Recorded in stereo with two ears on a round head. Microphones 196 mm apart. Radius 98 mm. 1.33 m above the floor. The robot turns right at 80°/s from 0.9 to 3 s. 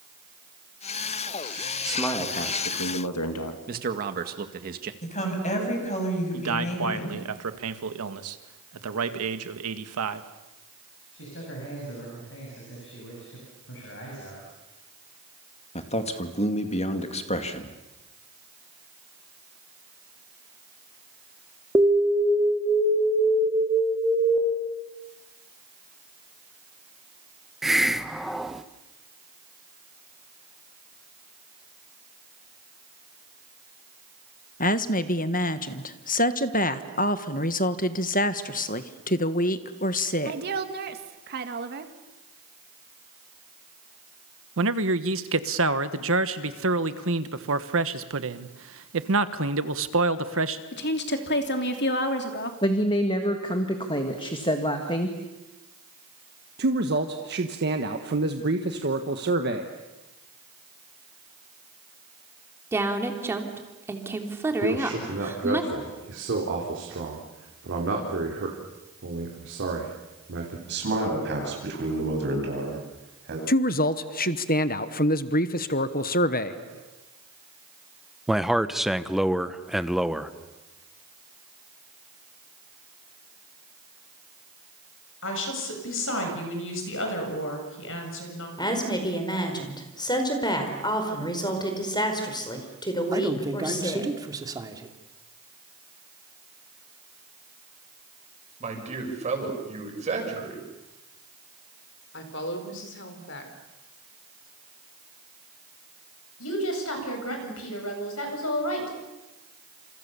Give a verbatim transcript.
Smile passed between the mother and daughter. Mister Roberts looked at his gen- Become every color you He died quietly after a painful illness at the ripe age of eighty-five. She stuck her hands over her face as if she wished to push her eyes out. My thoughts were gloomy beyond expression. As may be imagined, such a bath often resulted disastrously to the weak or sick. My dear old nurse, cried Oliver. Whenever your yeast gets sour, the jar should be thoroughly cleaned before fresh is put in. If not cleaned, it will spoil the fresh... The change took place only a few hours ago. But he may never come to claim it, she said, laughing. Two results should stand out from this brief historical survey. Down it jumped and came fluttering up. My... He's so awful strong, but I'm not very hurt. Only I'm sorry. My smile passed between the mother and daughter. And... Two results should stand out from this brief historical survey. My heart sank lower and lower. I shall sit beside you and use the other oar, he answered not. As may be imagined, such a bath often resulted disastrously to the weak or sick. I don't think I'm suited for society. My dear fellow, you exaggerate. I followed Missus Helm back. You just stopped your grunting, Peter Ruggles. That was all right.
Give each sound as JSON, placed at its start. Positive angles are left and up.
{"t": 1.9, "sound": "a man speaking", "azimuth_deg": -5, "distance_m": 2.0}
{"t": 3.7, "sound": "a man speaking", "side_deg": -45, "distance_m": 1.8}
{"t": 5.0, "sound": "a woman speaking", "side_deg": 35, "distance_m": 7.0}
{"t": 6.3, "sound": "a man speaking", "side_deg": -75, "distance_m": 2.0}
{"t": 11.1, "sound": "a man speaking", "side_deg": 60, "distance_m": 7.5}
{"t": 15.8, "sound": "a man speaking", "side_deg": 30, "distance_m": 2.5}
{"t": 21.8, "sound": "an alarm", "side_deg": -10, "distance_m": 2.5}
{"t": 27.6, "sound": "a hiss", "side_deg": 0, "distance_m": 0.9}
{"t": 34.6, "sound": "a woman speaking", "side_deg": 40, "distance_m": 1.4}
{"t": 40.2, "sound": "a woman speaking", "side_deg": -50, "distance_m": 2.0}
{"t": 44.6, "sound": "a man speaking", "side_deg": -65, "distance_m": 1.4}
{"t": 50.7, "sound": "a woman speaking", "side_deg": 55, "distance_m": 3.0}
{"t": 52.6, "sound": "a woman speaking", "side_deg": 25, "distance_m": 1.8}
{"t": 56.6, "sound": "a man speaking", "side_deg": -50, "distance_m": 1.4}
{"t": 62.7, "sound": "a woman speaking", "side_deg": -10, "distance_m": 3.0}
{"t": 64.6, "sound": "a man speaking", "side_deg": -60, "distance_m": 3.5}
{"t": 70.7, "sound": "a man speaking", "side_deg": -55, "distance_m": 9.0}
{"t": 73.5, "sound": "a man speaking", "side_deg": 40, "distance_m": 1.0}
{"t": 78.3, "sound": "a man speaking", "side_deg": 0, "distance_m": 1.0}
{"t": 85.2, "sound": "a woman speaking", "side_deg": 65, "distance_m": 7.0}
{"t": 88.6, "sound": "a woman speaking", "side_deg": 20, "distance_m": 5.0}
{"t": 93.1, "sound": "a man speaking", "side_deg": -15, "distance_m": 2.5}
{"t": 98.6, "sound": "a man speaking", "side_deg": -35, "distance_m": 7.0}
{"t": 102.1, "sound": "a woman speaking", "side_deg": 55, "distance_m": 4.5}
{"t": 106.4, "sound": "a woman speaking", "side_deg": 70, "distance_m": 8.0}